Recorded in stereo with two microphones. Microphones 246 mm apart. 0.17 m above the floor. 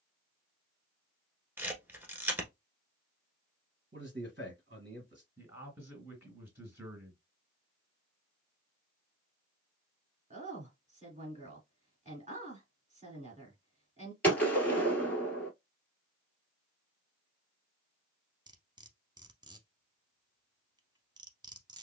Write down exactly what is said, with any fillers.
What is the effect on the emphasis? The opposite wicket was deserted. "Oh," said one girl, and "ah," said another, and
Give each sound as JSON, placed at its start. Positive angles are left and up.
{"t": 1.6, "sound": "a camera shutter", "side_deg": -10, "distance_m": 1.2}
{"t": 3.9, "sound": "a man speaking", "side_deg": -40, "distance_m": 2.0}
{"t": 5.4, "sound": "a man speaking", "side_deg": -10, "distance_m": 2.5}
{"t": 10.3, "sound": "a woman speaking", "side_deg": -30, "distance_m": 2.0}
{"t": 14.2, "sound": "a gunshot", "side_deg": 5, "distance_m": 1.7}
{"t": 18.5, "sound": "cutlery clinking", "side_deg": -15, "distance_m": 0.7}